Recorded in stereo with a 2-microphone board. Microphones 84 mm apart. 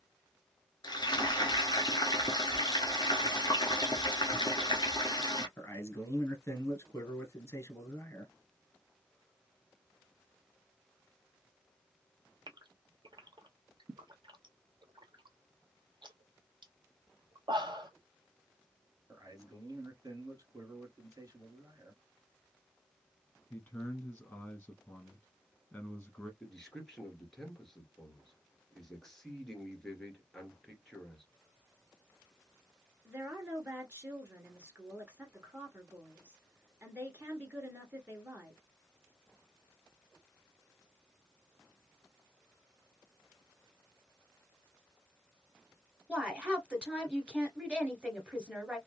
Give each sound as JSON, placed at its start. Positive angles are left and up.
{"t": 0.8, "sound": "frying", "side_deg": 55, "distance_m": 1.4}
{"t": 5.6, "sound": "a man speaking", "side_deg": 30, "distance_m": 1.4}
{"t": 12.5, "sound": "a gasp", "side_deg": -65, "distance_m": 0.6}
{"t": 19.1, "sound": "a man speaking", "side_deg": -45, "distance_m": 1.9}
{"t": 23.5, "sound": "a man speaking", "side_deg": 10, "distance_m": 1.2}
{"t": 26.4, "sound": "a man speaking", "side_deg": 5, "distance_m": 1.8}
{"t": 33.0, "sound": "a woman speaking", "side_deg": -25, "distance_m": 1.3}
{"t": 46.1, "sound": "a woman speaking", "side_deg": -15, "distance_m": 1.4}